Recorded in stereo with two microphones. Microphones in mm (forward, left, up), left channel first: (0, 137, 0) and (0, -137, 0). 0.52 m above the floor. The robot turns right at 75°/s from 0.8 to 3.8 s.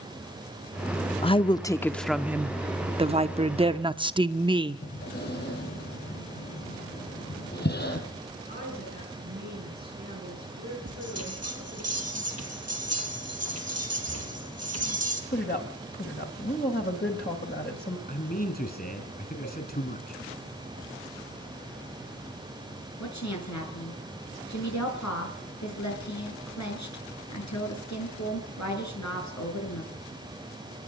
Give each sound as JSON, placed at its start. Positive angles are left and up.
{"t": 1.2, "sound": "a woman speaking", "side_deg": 20, "distance_m": 0.7}
{"t": 4.8, "sound": "breathing", "side_deg": 35, "distance_m": 4.5}
{"t": 8.5, "sound": "a woman speaking", "side_deg": -35, "distance_m": 7.0}
{"t": 10.8, "sound": "a bell", "side_deg": -60, "distance_m": 4.0}
{"t": 15.3, "sound": "a woman speaking", "side_deg": 35, "distance_m": 3.0}
{"t": 18.1, "sound": "a man speaking", "side_deg": 35, "distance_m": 5.0}
{"t": 23.0, "sound": "a woman speaking", "side_deg": 80, "distance_m": 6.5}